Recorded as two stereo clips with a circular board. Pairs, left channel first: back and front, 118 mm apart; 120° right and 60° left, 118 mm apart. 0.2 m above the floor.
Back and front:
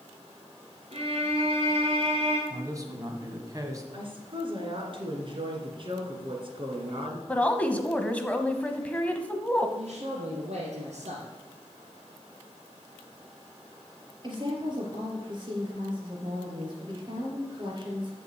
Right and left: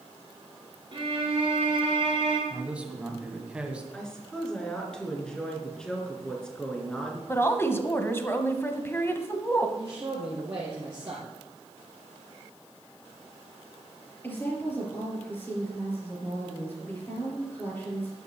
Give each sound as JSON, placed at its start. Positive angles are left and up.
{"t": 0.9, "sound": "a violin", "azimuth_deg": 20, "distance_m": 3.5}
{"t": 2.5, "sound": "a man speaking", "azimuth_deg": -10, "distance_m": 1.8}
{"t": 3.9, "sound": "a woman speaking", "azimuth_deg": -35, "distance_m": 3.0}
{"t": 7.3, "sound": "a woman speaking", "azimuth_deg": -125, "distance_m": 1.0}
{"t": 9.8, "sound": "a man speaking", "azimuth_deg": -5, "distance_m": 4.0}
{"t": 14.2, "sound": "a woman speaking", "azimuth_deg": -50, "distance_m": 4.0}